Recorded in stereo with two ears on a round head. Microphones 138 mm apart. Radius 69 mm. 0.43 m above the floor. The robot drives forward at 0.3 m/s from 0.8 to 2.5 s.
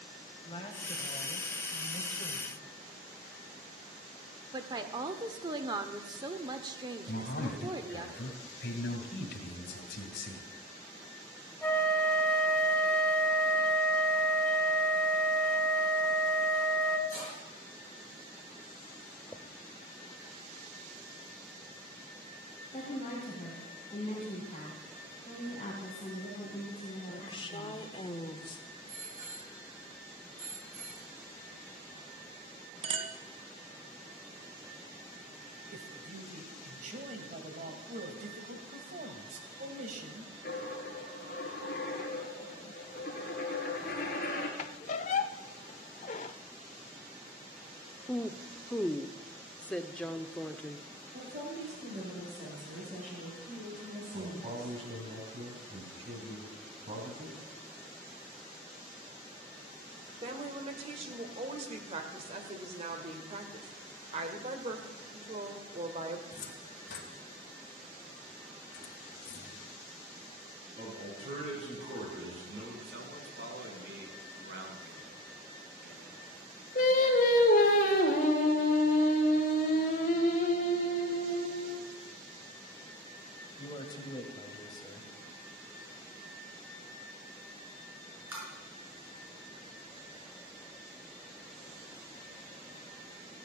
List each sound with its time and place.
0.5 s a woman speaking: 30° left (ahead or behind), 2 m; by 2.7 s 35° left (ahead or behind), 1.9 m
4.5 s a woman speaking: 25° right (ahead or behind), 1.0 m
7.1 s a man speaking: 65° left (ahead or behind), 2.5 m
11.6 s a flute: 10° left (ahead or behind), 1.3 m
17.1 s a splash: 10° right (ahead or behind), 9 m
19.3 s a drawer: 15° left (ahead or behind), 0.9 m
22.7 s a woman speaking: 30° left (ahead or behind), 3.5 m
27.1 s a woman speaking: 30° left (ahead or behind), 1.0 m
28.9 s a bicycle bell: 50° right (ahead or behind), 9.5 m
32.8 s a clink: 35° right (ahead or behind), 1.1 m
35.7 s a man speaking: 45° right (ahead or behind), 1.8 m
40.5 s a dropped coin: 60° left (ahead or behind), 2.5 m
44.6 s a squeak: 45° left (ahead or behind), 0.6 m
48.1 s a woman speaking: 10° left (ahead or behind), 0.7 m
51.1 s a woman speaking: 50° right (ahead or behind), 6.5 m
54.1 s a man speaking: 40° right (ahead or behind), 3 m
60.2 s a woman speaking: 35° right (ahead or behind), 1.7 m
66.3 s a cupboard door: 70° left (ahead or behind), 1.8 m
70.8 s a man speaking: 35° right (ahead or behind), 6.5 m
72.8 s a man speaking: 70° right (ahead or behind), 3 m
76.8 s singing: 50° left (ahead or behind), 2.5 m
83.6 s a man speaking: 25° left (ahead or behind), 1.9 m
88.3 s tapping: 10° right (ahead or behind), 6 m